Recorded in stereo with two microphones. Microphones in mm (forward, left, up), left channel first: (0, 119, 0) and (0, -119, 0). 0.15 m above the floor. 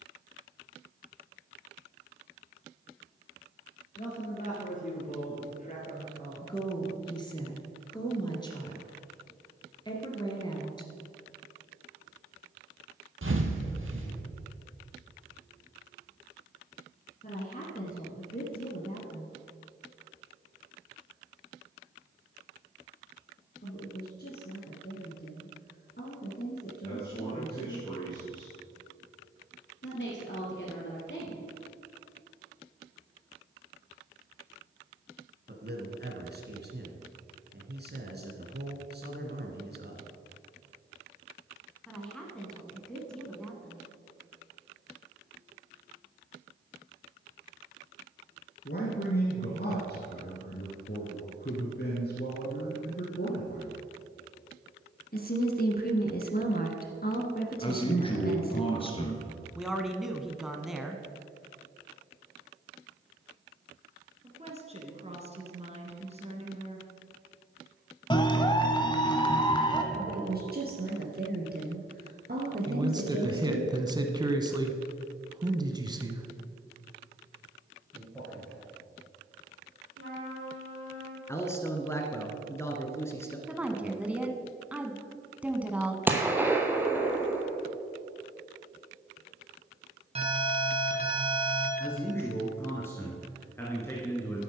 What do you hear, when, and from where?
4.0 s a man speaking: 35° left (ahead or behind), 3.5 m
6.4 s a woman speaking: 20° left (ahead or behind), 2 m
13.2 s a thud: 65° right (ahead or behind), 2 m
17.2 s a woman speaking: 35° left (ahead or behind), 1.8 m
23.6 s a woman speaking: 45° left (ahead or behind), 1.9 m
26.8 s a man speaking: 20° left (ahead or behind), 3 m
29.8 s a woman speaking: 55° left (ahead or behind), 3 m
35.5 s a man speaking: 50° right (ahead or behind), 2 m
41.9 s a woman speaking: 5° left (ahead or behind), 2 m
48.6 s a man speaking: 45° left (ahead or behind), 1.8 m
55.1 s a woman speaking: 40° left (ahead or behind), 1.5 m
57.6 s a man speaking: 25° left (ahead or behind), 1.9 m
59.5 s a man speaking: centre (ahead or behind), 1.0 m
64.2 s a woman speaking: 30° right (ahead or behind), 2.5 m
68.1 s a clap: 20° left (ahead or behind), 0.9 m
69.9 s a woman speaking: 45° right (ahead or behind), 2.5 m
72.7 s a man speaking: 20° right (ahead or behind), 1.0 m
77.9 s a man speaking: 5° left (ahead or behind), 2.5 m
80.0 s a trumpet: 65° right (ahead or behind), 4 m
81.3 s a man speaking: 10° left (ahead or behind), 1.6 m
83.5 s a woman speaking: 5° right (ahead or behind), 1.1 m
86.1 s a gunshot: 10° right (ahead or behind), 1.3 m
90.2 s an alarm: 25° right (ahead or behind), 2.5 m
91.8 s a man speaking: 10° left (ahead or behind), 1.8 m